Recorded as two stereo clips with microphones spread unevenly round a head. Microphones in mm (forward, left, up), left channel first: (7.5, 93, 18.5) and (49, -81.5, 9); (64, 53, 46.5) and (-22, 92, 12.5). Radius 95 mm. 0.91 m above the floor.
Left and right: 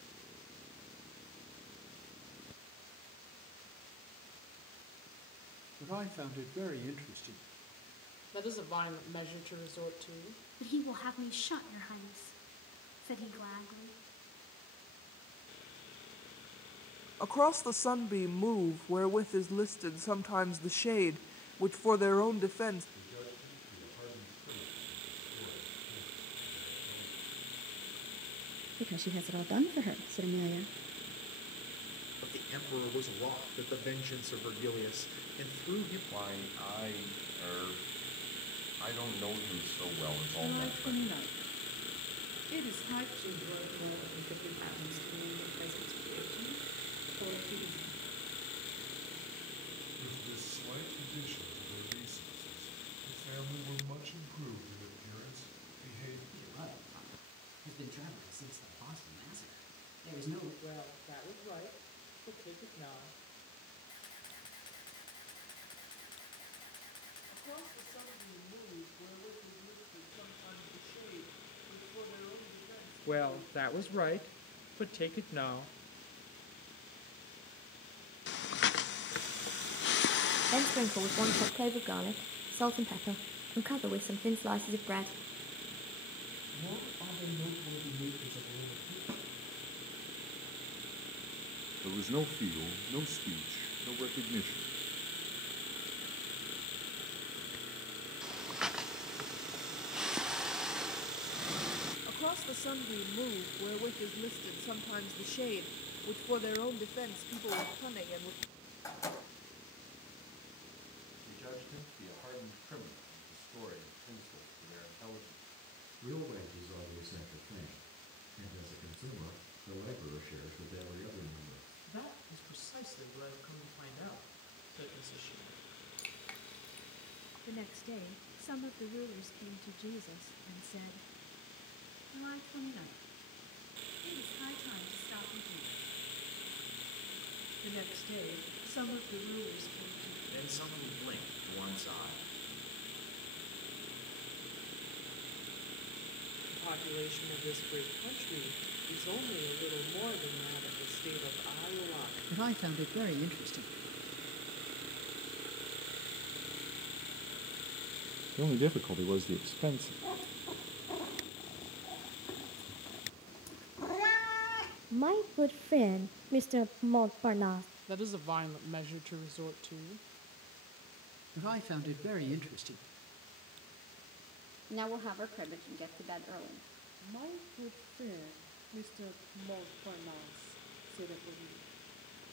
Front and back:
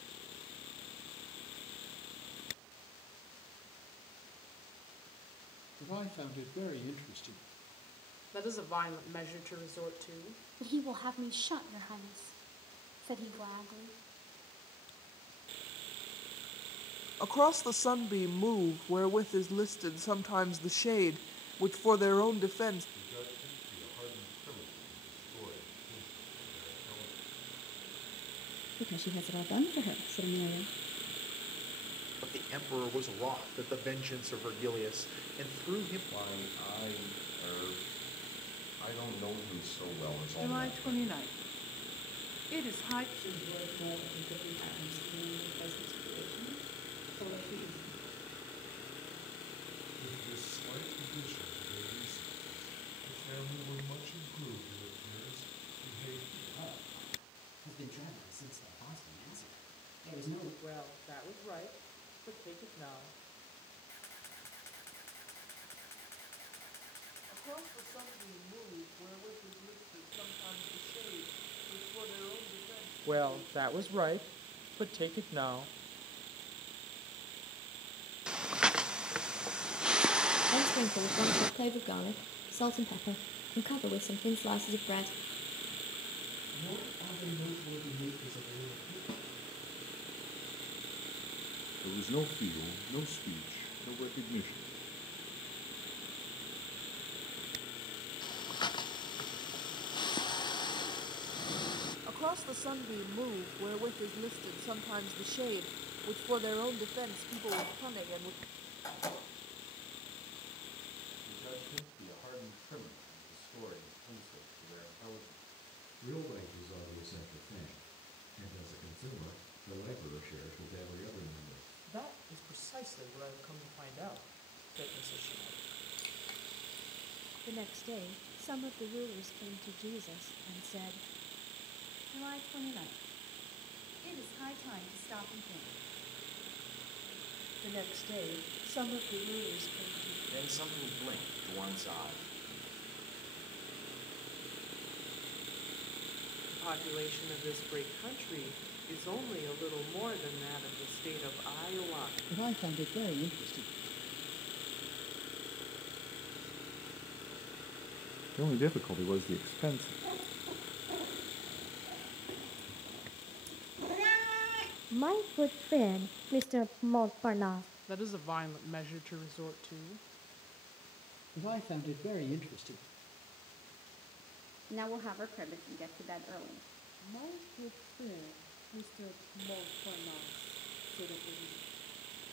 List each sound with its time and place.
5.8 s a man speaking: straight ahead, 2.5 m
8.3 s a woman speaking: 40° left, 3.5 m
10.6 s a woman speaking: 125° left, 2.5 m
17.2 s a woman speaking: 35° left, 0.7 m
22.9 s a man speaking: 60° left, 7.5 m
28.8 s a woman speaking: 40° right, 0.8 m
32.2 s a man speaking: 80° left, 2.5 m
36.1 s a man speaking: 5° left, 4.5 m
40.4 s a woman speaking: 65° left, 2.5 m
43.2 s a woman speaking: 35° right, 3 m
50.0 s a man speaking: 25° right, 5 m
56.3 s a man speaking: 10° right, 8 m
60.6 s a woman speaking: 45° left, 2.5 m
63.9 s a camera shutter: 40° left, 6 m
67.3 s a woman speaking: 60° left, 4 m
73.1 s a woman speaking: 145° left, 1.1 m
78.3 s breathing: 80° left, 0.7 m
80.5 s a woman speaking: straight ahead, 1.4 m
86.5 s a woman speaking: 5° left, 5.5 m
89.1 s a snare drum: straight ahead, 3 m
91.8 s a man speaking: 10° right, 1.4 m
98.2 s breathing: straight ahead, 0.8 m
102.1 s a woman speaking: 150° left, 1.2 m
107.3 s a microwave: 30° left, 4.5 m
111.3 s a man speaking: 10° left, 8 m
116.0 s a man speaking: 10° right, 9 m
121.9 s a woman speaking: 95° left, 4.5 m
126.0 s dripping: 20° left, 1.8 m
127.5 s a woman speaking: 115° left, 1.1 m
132.1 s a woman speaking: 90° left, 5.5 m
137.6 s a woman speaking: 105° left, 4.5 m
140.3 s a man speaking: 115° left, 3.5 m
146.5 s a woman speaking: 55° left, 3.5 m
152.3 s a man speaking: 85° right, 0.9 m
158.4 s a man speaking: 110° right, 0.8 m
160.0 s a cat meowing: 175° left, 1.9 m
164.9 s a woman speaking: 130° right, 0.7 m
167.9 s a woman speaking: 125° right, 0.5 m
171.3 s a man speaking: 75° right, 1.6 m
174.7 s a woman speaking: 140° right, 1.9 m
177.0 s a woman speaking: 35° right, 1.5 m